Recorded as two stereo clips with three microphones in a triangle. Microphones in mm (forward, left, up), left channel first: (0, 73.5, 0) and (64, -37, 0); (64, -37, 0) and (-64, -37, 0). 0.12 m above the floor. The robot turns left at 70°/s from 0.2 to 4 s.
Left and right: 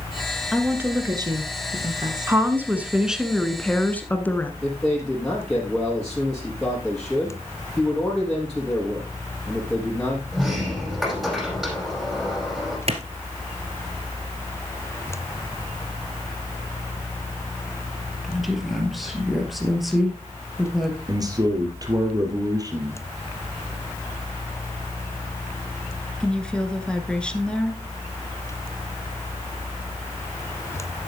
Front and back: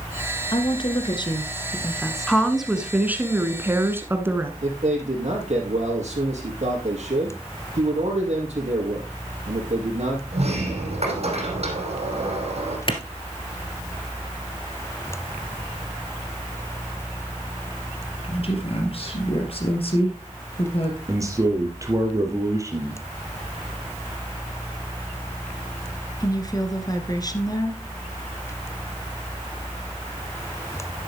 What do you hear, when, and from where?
0.5 s a woman speaking: 25° left, 1.3 m; by 2.3 s 100° right, 1.3 m
2.3 s a woman speaking: 75° right, 1.2 m; by 4.5 s 160° left, 1.2 m
4.6 s a man speaking: 155° right, 3.5 m
10.3 s a sliding door: 150° right, 4.5 m
12.9 s a clap: 40° right, 1.7 m
18.2 s a woman speaking: 30° left, 3 m
21.1 s a man speaking: 120° right, 2.5 m
26.2 s a woman speaking: 40° left, 1.4 m